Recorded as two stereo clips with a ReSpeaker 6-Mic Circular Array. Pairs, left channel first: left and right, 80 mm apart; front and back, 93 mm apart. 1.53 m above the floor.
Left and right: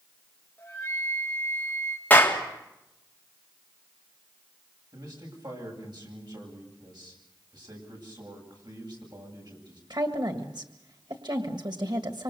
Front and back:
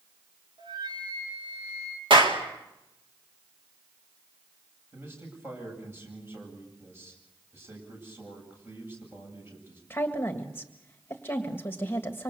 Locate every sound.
0.6 s a flute: 150° left, 4 m
2.1 s a clap: 160° left, 3 m
4.9 s a man speaking: 115° right, 8.5 m
9.9 s a woman speaking: 65° right, 1.8 m